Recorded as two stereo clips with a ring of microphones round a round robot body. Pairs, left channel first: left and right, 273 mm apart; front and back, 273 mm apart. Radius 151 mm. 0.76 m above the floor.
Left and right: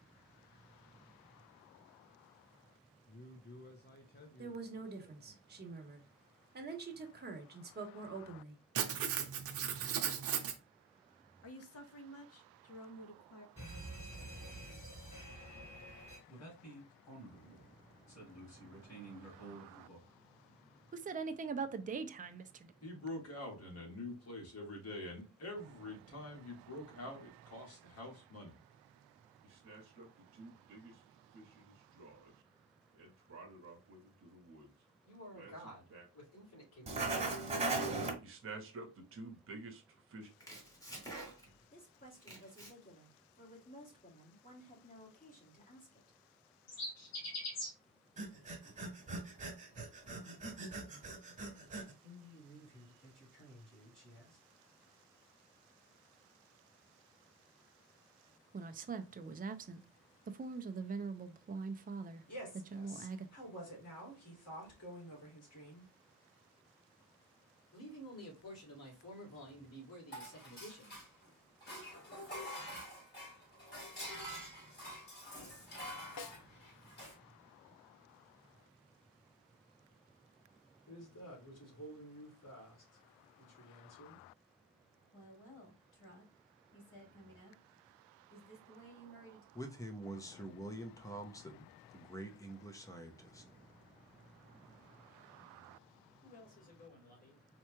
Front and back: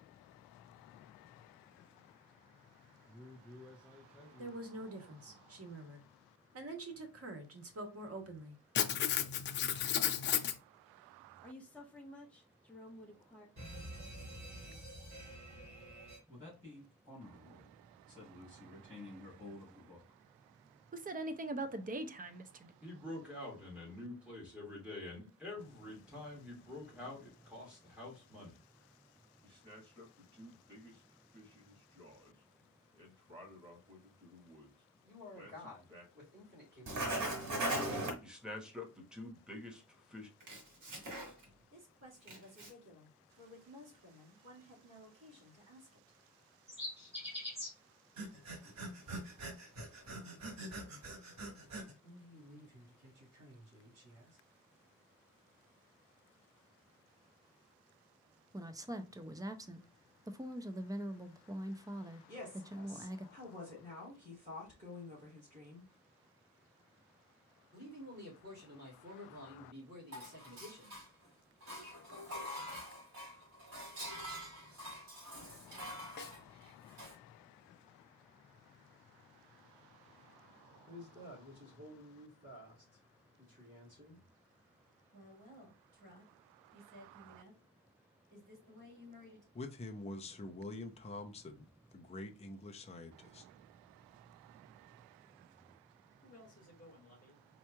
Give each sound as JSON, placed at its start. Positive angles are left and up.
{"t": 3.1, "sound": "a man speaking", "azimuth_deg": 100, "distance_m": 0.6}
{"t": 4.4, "sound": "a woman speaking", "azimuth_deg": -145, "distance_m": 1.3}
{"t": 8.8, "sound": "writing", "azimuth_deg": -50, "distance_m": 0.5}
{"t": 11.4, "sound": "a woman speaking", "azimuth_deg": 85, "distance_m": 0.9}
{"t": 13.6, "sound": "an alarm", "azimuth_deg": 155, "distance_m": 3.0}
{"t": 16.3, "sound": "a man speaking", "azimuth_deg": 105, "distance_m": 2.5}
{"t": 20.9, "sound": "a woman speaking", "azimuth_deg": -135, "distance_m": 0.5}
{"t": 22.8, "sound": "a man speaking", "azimuth_deg": 95, "distance_m": 1.6}
{"t": 29.4, "sound": "a man speaking", "azimuth_deg": -110, "distance_m": 1.3}
{"t": 35.0, "sound": "a man speaking", "azimuth_deg": 120, "distance_m": 2.5}
{"t": 36.9, "sound": "writing", "azimuth_deg": -160, "distance_m": 1.4}
{"t": 38.2, "sound": "a man speaking", "azimuth_deg": -95, "distance_m": 1.1}
{"t": 40.4, "sound": "chopping", "azimuth_deg": 165, "distance_m": 1.8}
{"t": 41.7, "sound": "a woman speaking", "azimuth_deg": 150, "distance_m": 2.0}
{"t": 46.7, "sound": "a bird", "azimuth_deg": 110, "distance_m": 2.5}
{"t": 48.2, "sound": "breathing", "azimuth_deg": -155, "distance_m": 1.4}
{"t": 52.0, "sound": "a man speaking", "azimuth_deg": 165, "distance_m": 2.0}
{"t": 58.5, "sound": "a woman speaking", "azimuth_deg": -115, "distance_m": 0.5}
{"t": 62.3, "sound": "a woman speaking", "azimuth_deg": 115, "distance_m": 2.5}
{"t": 67.7, "sound": "a man speaking", "azimuth_deg": 120, "distance_m": 2.5}
{"t": 70.1, "sound": "dishes clattering", "azimuth_deg": 145, "distance_m": 3.0}
{"t": 76.2, "sound": "a snare drum", "azimuth_deg": 55, "distance_m": 0.5}
{"t": 80.9, "sound": "a man speaking", "azimuth_deg": 120, "distance_m": 2.5}
{"t": 85.1, "sound": "a woman speaking", "azimuth_deg": 130, "distance_m": 3.0}
{"t": 89.5, "sound": "a man speaking", "azimuth_deg": 30, "distance_m": 0.5}
{"t": 96.2, "sound": "a man speaking", "azimuth_deg": 45, "distance_m": 1.4}